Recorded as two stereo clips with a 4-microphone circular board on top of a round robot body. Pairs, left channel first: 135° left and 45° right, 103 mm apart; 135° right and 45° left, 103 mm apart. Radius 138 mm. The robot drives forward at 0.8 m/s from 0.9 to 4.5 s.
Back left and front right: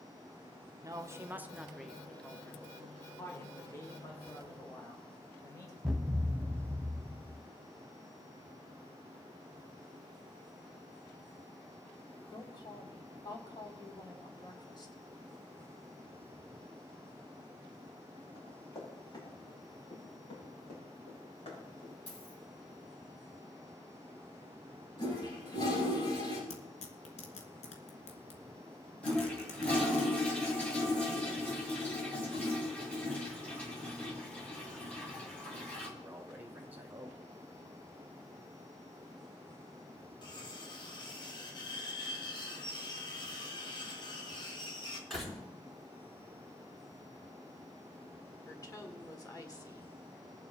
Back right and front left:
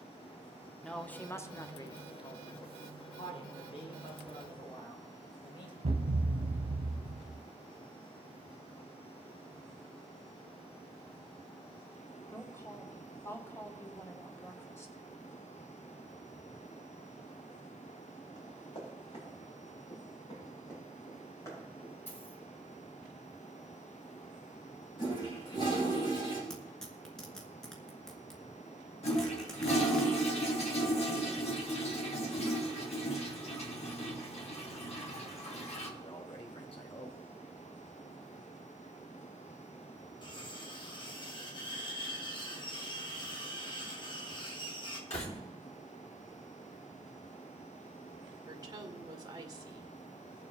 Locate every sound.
0.8 s a man speaking: 60° right, 1.2 m; by 5.7 s 170° right, 3 m
5.8 s a thud: 45° left, 1.0 m
12.3 s a woman speaking: 165° left, 2.0 m
18.4 s running footsteps: 175° right, 7.5 m; by 21.9 s 160° left, 8.5 m
22.1 s a dropped coin: 155° left, 6 m
25.0 s a toilet flushing: straight behind, 7.5 m
26.5 s tearing paper: 140° left, 1.4 m
29.0 s a toilet flushing: 145° right, 3 m
36.0 s a man speaking: 115° right, 2.5 m
40.2 s cutlery clinking: straight behind, 2 m
45.1 s a door slam: 140° right, 3.5 m
48.5 s a woman speaking: 90° left, 2 m